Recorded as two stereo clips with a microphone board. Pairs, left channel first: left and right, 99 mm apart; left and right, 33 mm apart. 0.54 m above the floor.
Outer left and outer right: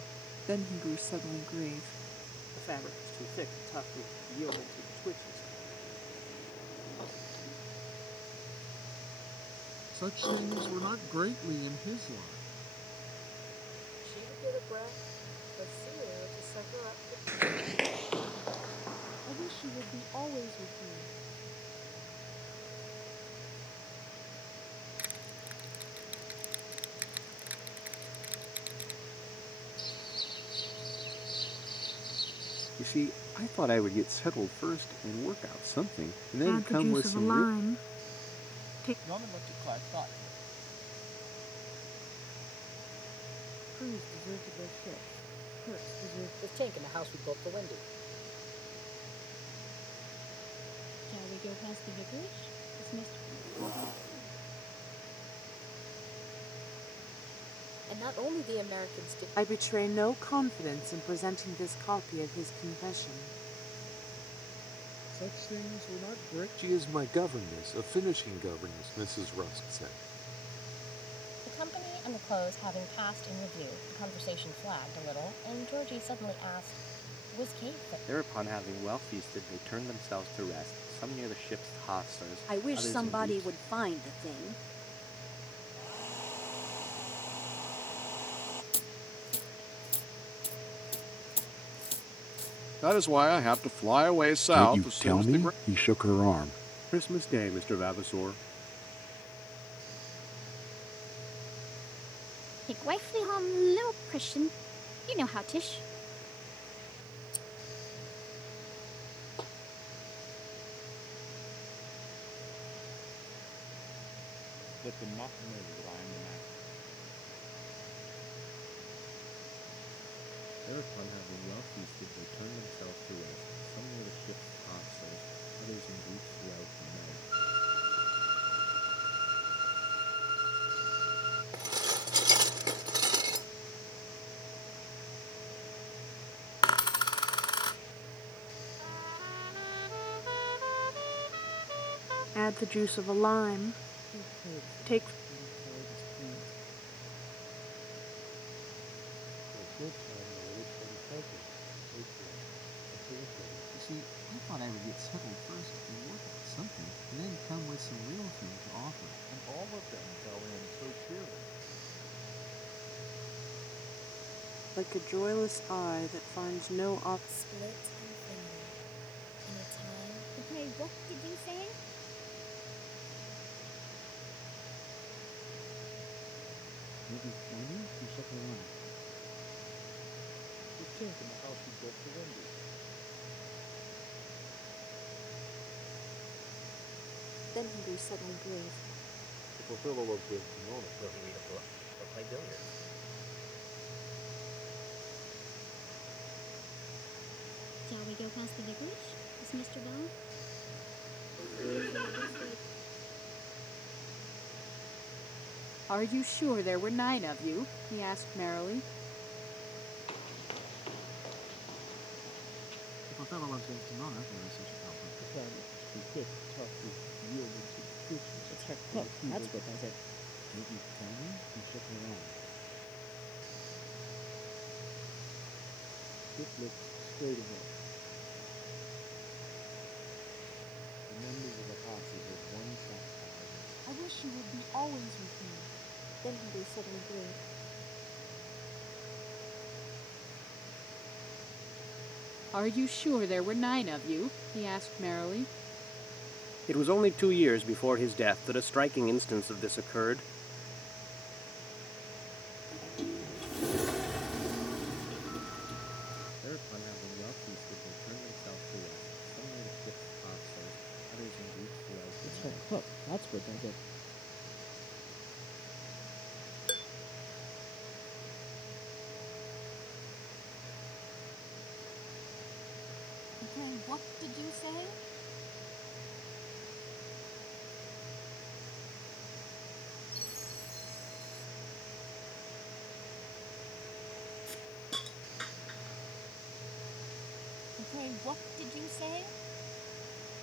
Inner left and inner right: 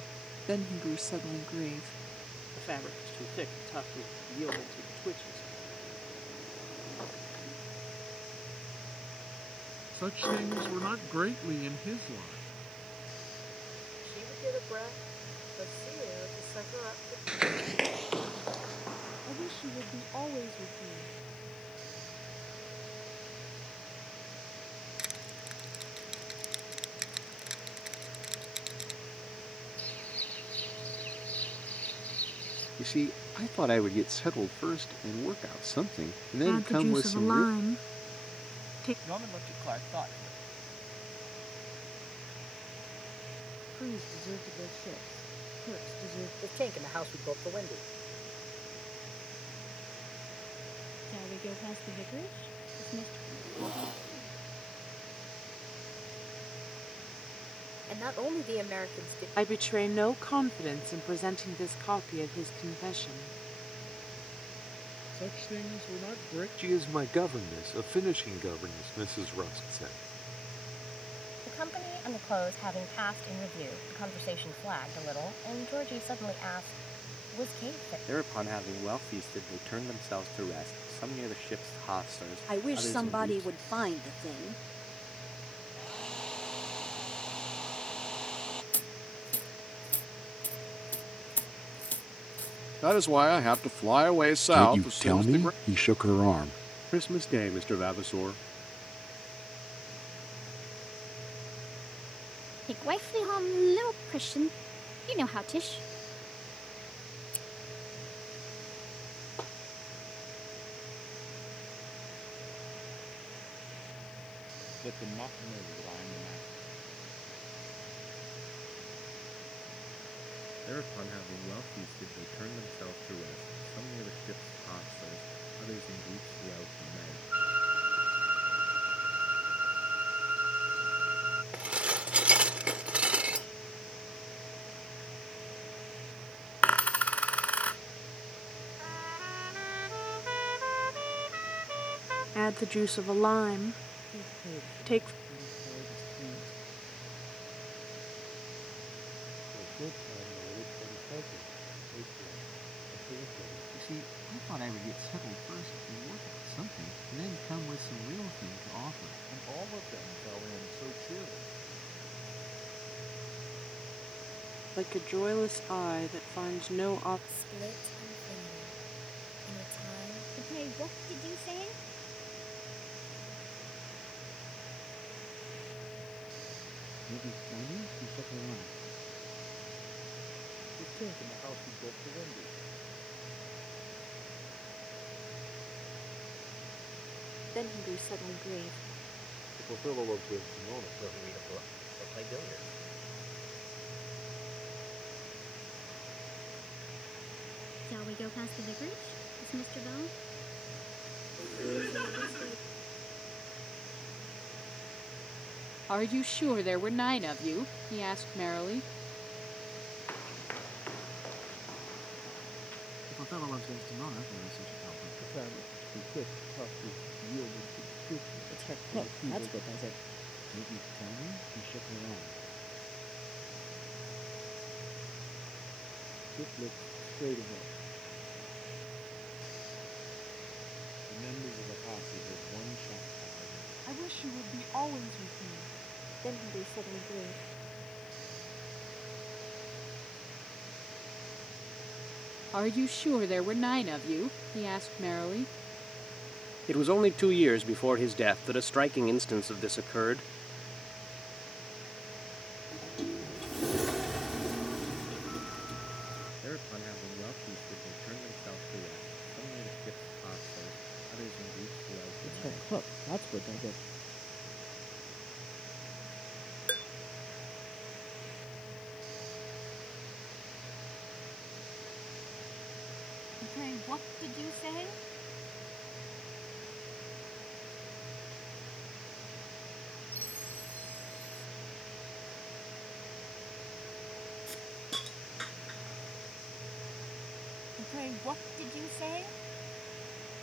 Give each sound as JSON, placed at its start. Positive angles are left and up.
{"t": 0.5, "sound": "a woman speaking", "side_deg": -20}
{"t": 2.6, "sound": "a man speaking", "side_deg": 35}
{"t": 4.5, "sound": "a clunk", "side_deg": 65}
{"t": 9.9, "sound": "a woman speaking", "side_deg": -50}
{"t": 14.0, "sound": "a woman speaking", "side_deg": -60}
{"t": 17.3, "sound": "running footsteps", "side_deg": -30}
{"t": 19.3, "sound": "a woman speaking", "side_deg": 0}
{"t": 25.0, "sound": "crushing", "side_deg": -15}
{"t": 29.8, "sound": "a bird", "side_deg": 55}
{"t": 32.8, "sound": "a man speaking", "side_deg": 25}
{"t": 36.5, "sound": "a woman speaking", "side_deg": 15}
{"t": 39.0, "sound": "a man speaking", "side_deg": -60}
{"t": 43.7, "sound": "a woman speaking", "side_deg": 15}
{"t": 46.4, "sound": "a man speaking", "side_deg": -60}
{"t": 51.1, "sound": "a woman speaking", "side_deg": 60}
{"t": 53.3, "sound": "a zipper", "side_deg": -25}
{"t": 57.9, "sound": "a woman speaking", "side_deg": -55}
{"t": 59.4, "sound": "a woman speaking", "side_deg": 35}
{"t": 65.1, "sound": "a woman speaking", "side_deg": 40}
{"t": 66.6, "sound": "a man speaking", "side_deg": -45}
{"t": 71.5, "sound": "a woman speaking", "side_deg": 70}
{"t": 78.1, "sound": "a man speaking", "side_deg": -5}
{"t": 82.5, "sound": "a woman speaking", "side_deg": 5}
{"t": 85.8, "sound": "a hair dryer", "side_deg": 25}
{"t": 88.7, "sound": "a dropped coin", "side_deg": 75}
{"t": 92.8, "sound": "a man speaking", "side_deg": -5}
{"t": 94.5, "sound": "a man speaking", "side_deg": 20}
{"t": 96.9, "sound": "a man speaking", "side_deg": 25}
{"t": 102.7, "sound": "a woman speaking", "side_deg": -5}
{"t": 107.3, "sound": "scissors", "side_deg": 50}
{"t": 109.4, "sound": "a snare drum", "side_deg": 55}
{"t": 114.8, "sound": "a man speaking", "side_deg": 20}
{"t": 120.7, "sound": "a man speaking", "side_deg": 80}
{"t": 127.3, "sound": "a violin", "side_deg": -55}
{"t": 131.5, "sound": "dishes clattering", "side_deg": -45}
{"t": 133.3, "sound": "a clink", "side_deg": 35}
{"t": 136.6, "sound": "a dropped coin", "side_deg": 55}
{"t": 138.8, "sound": "a trumpet", "side_deg": -60}
{"t": 142.3, "sound": "a woman speaking", "side_deg": 15}
{"t": 144.1, "sound": "a woman speaking", "side_deg": 45}
{"t": 149.5, "sound": "a man speaking", "side_deg": -50}
{"t": 153.7, "sound": "a man speaking", "side_deg": -45}
{"t": 159.3, "sound": "a man speaking", "side_deg": -15}
{"t": 164.8, "sound": "a woman speaking", "side_deg": 35}
{"t": 167.3, "sound": "a woman speaking", "side_deg": -65}
{"t": 170.4, "sound": "a woman speaking", "side_deg": 20}
{"t": 177.1, "sound": "a man speaking", "side_deg": 75}
{"t": 180.8, "sound": "a man speaking", "side_deg": 85}
{"t": 187.6, "sound": "a woman speaking", "side_deg": 50}
{"t": 189.6, "sound": "a man speaking", "side_deg": -35}
{"t": 191.0, "sound": "a man speaking", "side_deg": -20}
{"t": 197.9, "sound": "a woman speaking", "side_deg": 65}
{"t": 201.4, "sound": "laughter", "side_deg": 10}
{"t": 205.9, "sound": "a woman speaking", "side_deg": 30}
{"t": 210.1, "sound": "running footsteps", "side_deg": 85}
{"t": 213.1, "sound": "a man speaking", "side_deg": 5}
{"t": 215.2, "sound": "a man speaking", "side_deg": 80}
{"t": 218.5, "sound": "a woman speaking", "side_deg": 5}
{"t": 220.5, "sound": "a man speaking", "side_deg": 45}
{"t": 226.3, "sound": "a man speaking", "side_deg": 85}
{"t": 231.1, "sound": "a man speaking", "side_deg": 35}
{"t": 233.9, "sound": "a woman speaking", "side_deg": -50}
{"t": 236.2, "sound": "a woman speaking", "side_deg": 55}
{"t": 242.5, "sound": "a woman speaking", "side_deg": 5}
{"t": 246.7, "sound": "a man speaking", "side_deg": 20}
{"t": 252.7, "sound": "a sliding door", "side_deg": 0}
{"t": 256.4, "sound": "a man speaking", "side_deg": 50}
{"t": 262.2, "sound": "a woman speaking", "side_deg": 55}
{"t": 266.7, "sound": "dishes clattering", "side_deg": 60}
{"t": 273.4, "sound": "a woman speaking", "side_deg": 50}
{"t": 280.1, "sound": "a chime", "side_deg": 85}
{"t": 284.5, "sound": "a hiss", "side_deg": 5}
{"t": 287.8, "sound": "a woman speaking", "side_deg": -70}